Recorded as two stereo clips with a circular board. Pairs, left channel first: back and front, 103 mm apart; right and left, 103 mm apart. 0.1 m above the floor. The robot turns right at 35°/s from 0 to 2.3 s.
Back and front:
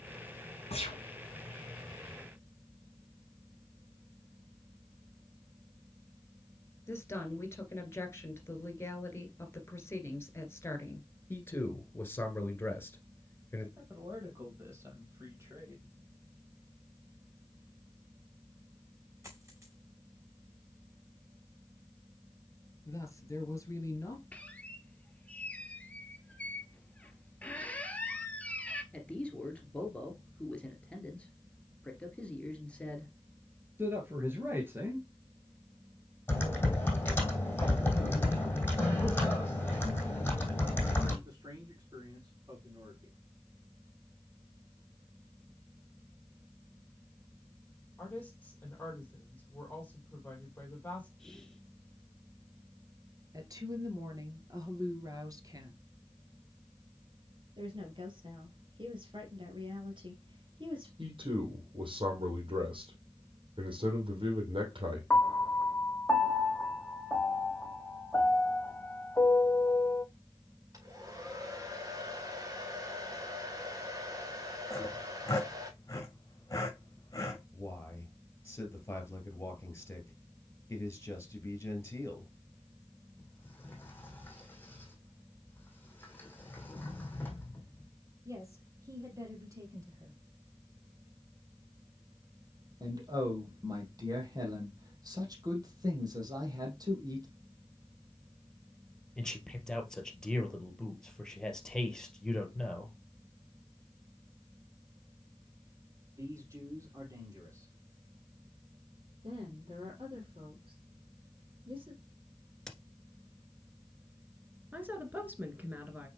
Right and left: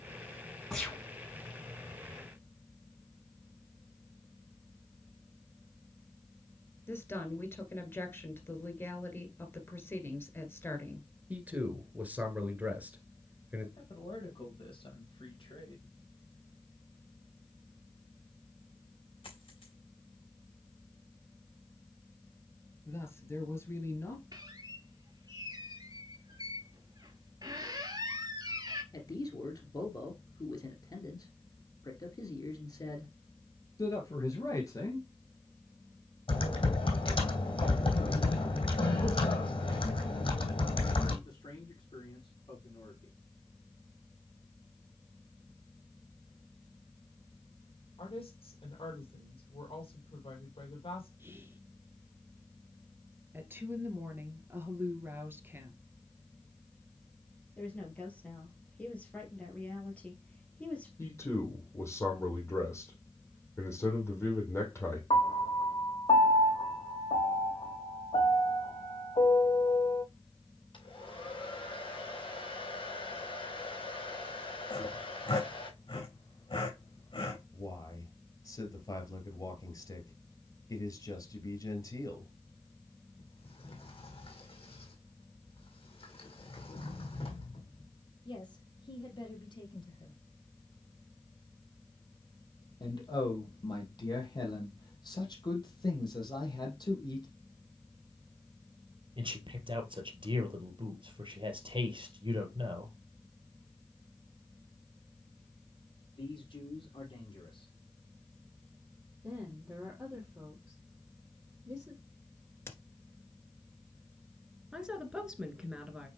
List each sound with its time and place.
0.7 s a gunshot: 175° right, 2.5 m; by 1.0 s 165° right, 2.5 m
6.9 s a woman speaking: 140° right, 1.8 m
11.3 s a man speaking: 145° left, 1.6 m
13.8 s a man speaking: 65° right, 4.5 m
19.2 s a dropped coin: 60° right, 4 m
22.9 s a man speaking: 140° right, 2 m
24.3 s a squeak: 110° left, 1.0 m
28.9 s a man speaking: 110° right, 2 m
33.8 s a man speaking: 60° right, 1.7 m
36.3 s typing on a keyboard: 110° right, 3.5 m
41.2 s a man speaking: 55° right, 4 m
48.0 s a woman speaking: 110° right, 3 m
51.2 s whispering: 105° left, 1.4 m
53.3 s a woman speaking: 30° left, 1.9 m
57.6 s a woman speaking: 15° right, 2 m
61.0 s a man speaking: 30° right, 3.5 m
65.1 s a piano: 105° right, 1.1 m
70.7 s a hair dryer: 55° right, 4.5 m
74.7 s sawing: 125° right, 1.9 m
77.5 s a man speaking: 125° right, 2 m
83.2 s a sliding door: 110° right, 2.5 m
88.2 s a woman speaking: 55° right, 3 m
92.8 s a man speaking: 50° right, 3.5 m
99.2 s a man speaking: 100° left, 2 m
106.1 s a man speaking: 60° right, 4 m
109.2 s a woman speaking: 25° left, 3.5 m
112.7 s a crack: 105° right, 1.3 m
114.7 s a woman speaking: 25° left, 1.4 m